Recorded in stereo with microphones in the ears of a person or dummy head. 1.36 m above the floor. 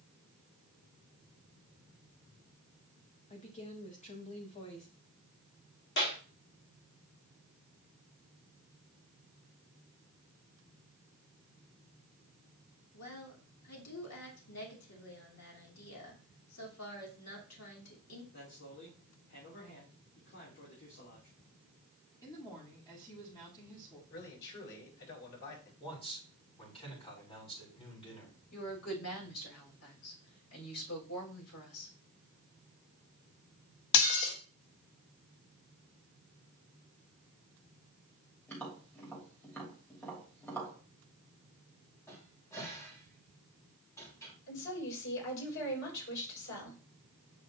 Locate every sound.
3.3 s a woman speaking: 30° left (ahead or behind), 1.6 m
6.0 s a clap: 55° left (ahead or behind), 3 m
12.9 s a woman speaking: 80° left, 2.5 m
18.3 s a man speaking: 55° left (ahead or behind), 3 m
22.2 s a woman speaking: 15° left (ahead or behind), 3 m
24.1 s a man speaking: 65° left (ahead or behind), 5 m
25.8 s a man speaking: 25° left (ahead or behind), 4.5 m
28.5 s a woman speaking: 85° left, 6.5 m
33.9 s dishes clattering: 65° left (ahead or behind), 1.2 m
38.5 s tapping: 10° left (ahead or behind), 3 m
42.1 s a cupboard door: 15° left (ahead or behind), 2.5 m
44.5 s a woman speaking: 70° left (ahead or behind), 6.5 m